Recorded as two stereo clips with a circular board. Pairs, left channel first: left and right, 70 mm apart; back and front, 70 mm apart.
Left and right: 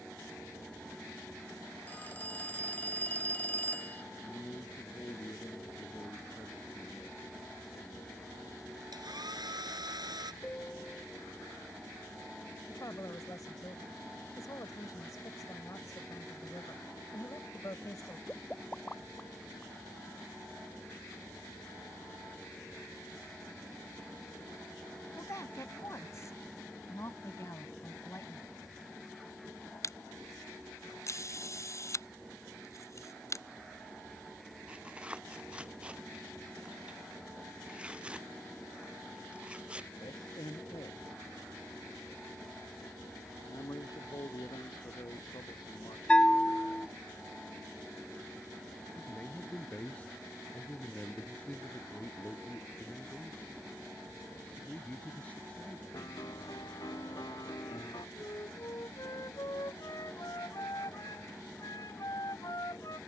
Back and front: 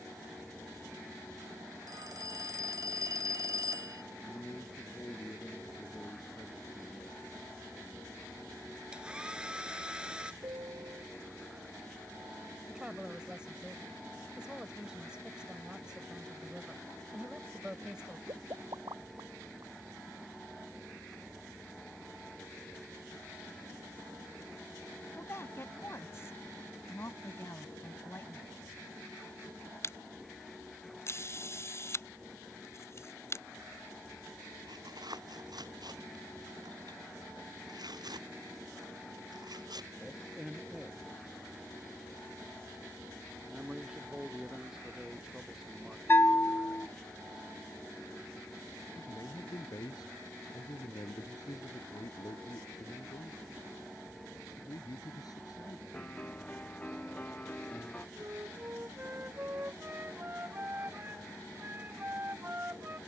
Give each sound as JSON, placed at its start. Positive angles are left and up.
{"t": 1.9, "sound": "a phone ringing", "azimuth_deg": 25}
{"t": 4.2, "sound": "a man speaking", "azimuth_deg": 125}
{"t": 8.9, "sound": "a hair dryer", "azimuth_deg": -80}
{"t": 10.4, "sound": "a piano", "azimuth_deg": 25}
{"t": 12.7, "sound": "a woman speaking", "azimuth_deg": 75}
{"t": 18.3, "sound": "a pop", "azimuth_deg": 15}
{"t": 25.1, "sound": "a woman speaking", "azimuth_deg": 130}
{"t": 29.8, "sound": "a camera shutter", "azimuth_deg": 130}
{"t": 34.7, "sound": "tearing paper", "azimuth_deg": -15}
{"t": 40.0, "sound": "a man speaking", "azimuth_deg": 85}
{"t": 43.5, "sound": "a man speaking", "azimuth_deg": 80}
{"t": 46.1, "sound": "a bell", "azimuth_deg": 155}
{"t": 49.0, "sound": "a man speaking", "azimuth_deg": 155}
{"t": 55.9, "sound": "a piano", "azimuth_deg": 110}
{"t": 58.2, "sound": "a flute", "azimuth_deg": 55}